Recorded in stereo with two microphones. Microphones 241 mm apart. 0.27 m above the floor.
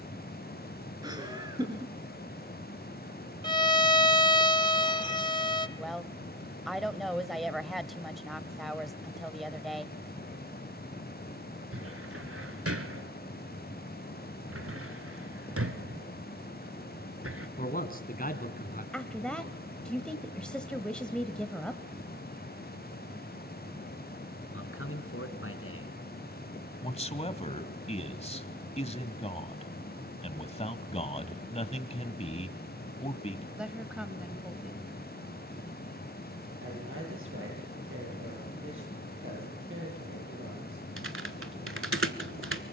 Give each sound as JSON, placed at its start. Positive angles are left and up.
{"t": 1.0, "sound": "laughter", "side_deg": -15, "distance_m": 4.5}
{"t": 3.4, "sound": "a violin", "side_deg": 20, "distance_m": 0.8}
{"t": 5.8, "sound": "a woman speaking", "side_deg": 0, "distance_m": 0.9}
{"t": 11.7, "sound": "a cupboard door", "side_deg": -75, "distance_m": 1.5}
{"t": 17.6, "sound": "a man speaking", "side_deg": 40, "distance_m": 2.0}
{"t": 18.9, "sound": "a woman speaking", "side_deg": 5, "distance_m": 1.1}
{"t": 24.5, "sound": "a man speaking", "side_deg": 70, "distance_m": 2.5}
{"t": 26.8, "sound": "a man speaking", "side_deg": 25, "distance_m": 1.3}
{"t": 33.5, "sound": "a woman speaking", "side_deg": -5, "distance_m": 1.2}
{"t": 36.6, "sound": "a man speaking", "side_deg": -60, "distance_m": 8.0}
{"t": 41.0, "sound": "typing on a keyboard", "side_deg": -65, "distance_m": 1.2}